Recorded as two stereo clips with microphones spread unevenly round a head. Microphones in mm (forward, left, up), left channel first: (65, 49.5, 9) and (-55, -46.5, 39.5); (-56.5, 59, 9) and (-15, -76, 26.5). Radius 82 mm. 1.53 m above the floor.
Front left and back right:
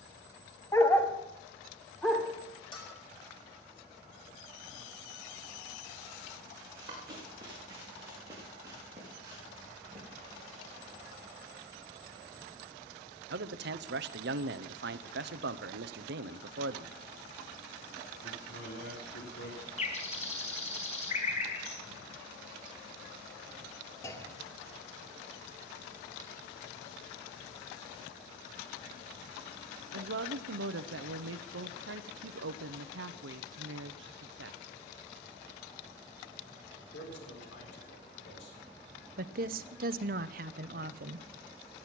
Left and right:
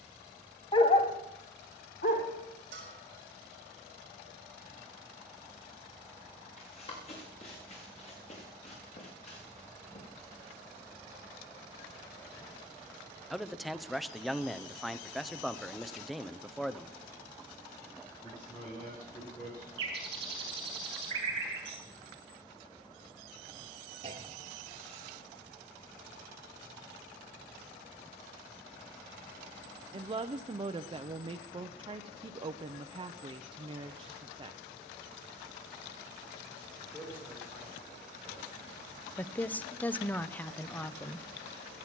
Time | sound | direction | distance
0.7 | a dog barking | 115° left | 0.9 m
2.7 | a bell | 25° right | 5 m
6.6 | running footsteps | 155° left | 6 m
13.3 | a man speaking | 165° right | 0.7 m
18.2 | a man speaking | 25° left | 4 m
19.8 | a bird | 15° right | 4.5 m
24.0 | a clunk | 40° right | 1.4 m
29.9 | a woman speaking | 130° right | 0.7 m
36.9 | a man speaking | 25° left | 4.5 m
39.2 | a woman speaking | 170° right | 0.7 m